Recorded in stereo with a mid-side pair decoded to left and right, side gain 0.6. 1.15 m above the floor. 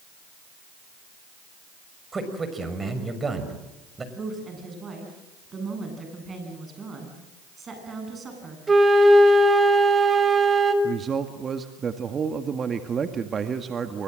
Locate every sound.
2.1 s a man speaking: 20° right, 6 m
4.2 s a woman speaking: 30° right, 9.5 m
8.7 s a flute: 25° right, 3.5 m
10.8 s a man speaking: 35° right, 1.8 m